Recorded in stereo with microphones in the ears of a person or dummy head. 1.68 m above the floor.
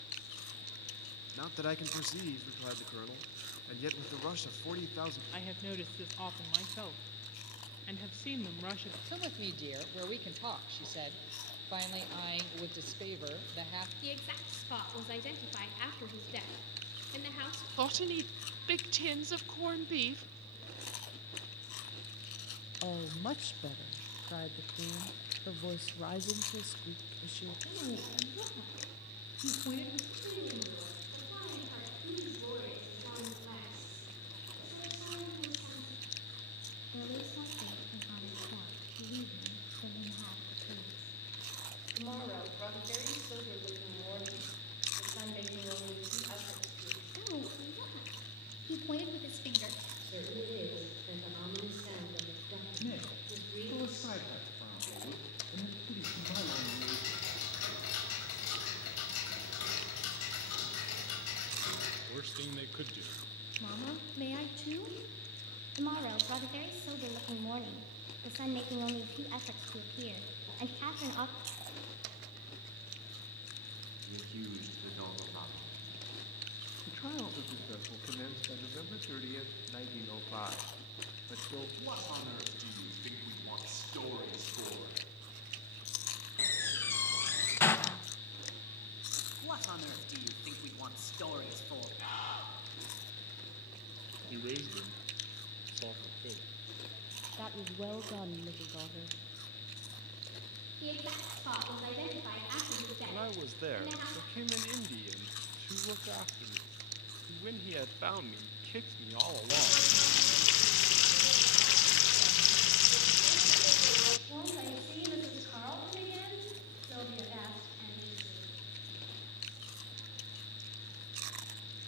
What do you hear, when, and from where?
1.3 s a man speaking: 70° left (ahead or behind), 1.1 m
5.3 s a woman speaking: 5° left (ahead or behind), 0.8 m
9.1 s a woman speaking: 25° right (ahead or behind), 1.6 m
14.0 s a woman speaking: 45° left (ahead or behind), 3 m
17.8 s a woman speaking: 65° right (ahead or behind), 0.5 m
22.8 s a woman speaking: 30° left (ahead or behind), 0.6 m
27.6 s a woman speaking: 50° left (ahead or behind), 2.5 m
30.1 s a woman speaking: 75° right (ahead or behind), 6.5 m
36.9 s a woman speaking: 65° left (ahead or behind), 2.5 m
42.0 s a woman speaking: 10° left (ahead or behind), 9 m
47.2 s a woman speaking: 45° left (ahead or behind), 3.5 m
50.0 s a woman speaking: 35° right (ahead or behind), 6 m
52.8 s a man speaking: 45° left (ahead or behind), 2.5 m
56.0 s ticking: 80° left, 6 m
62.1 s a man speaking: 60° right (ahead or behind), 1.2 m
63.6 s a woman speaking: 40° left (ahead or behind), 3.5 m
65.8 s a woman speaking: 35° right (ahead or behind), 2.5 m
74.1 s a man speaking: 85° right, 4.5 m
76.9 s a man speaking: 15° left (ahead or behind), 2.5 m
81.8 s a man speaking: 80° right, 5 m
86.4 s a door slam: 10° left (ahead or behind), 0.6 m
89.4 s a man speaking: 80° left, 3.5 m
92.0 s a scream: 35° left (ahead or behind), 5 m
94.3 s a man speaking: 50° right (ahead or behind), 1.9 m
97.4 s a woman speaking: 10° right (ahead or behind), 1.5 m
100.8 s a woman speaking: 60° right (ahead or behind), 5 m
103.1 s a man speaking: 40° right (ahead or behind), 0.6 m
109.5 s frying: 65° left (ahead or behind), 0.6 m
114.3 s a woman speaking: 10° right (ahead or behind), 10 m